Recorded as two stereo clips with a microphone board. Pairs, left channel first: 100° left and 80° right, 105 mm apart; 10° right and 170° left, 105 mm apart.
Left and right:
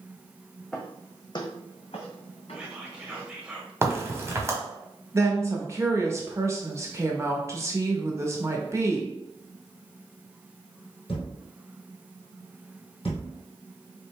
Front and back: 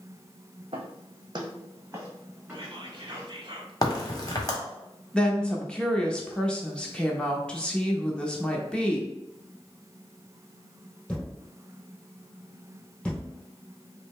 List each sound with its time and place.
0.7 s footsteps: 175° right, 0.9 m; by 3.3 s 85° left, 2.5 m
2.5 s whispering: 155° right, 1.3 m
3.8 s a crack: 35° right, 1.4 m
5.1 s a woman speaking: 80° right, 1.0 m
11.1 s a thud: 65° left, 2.5 m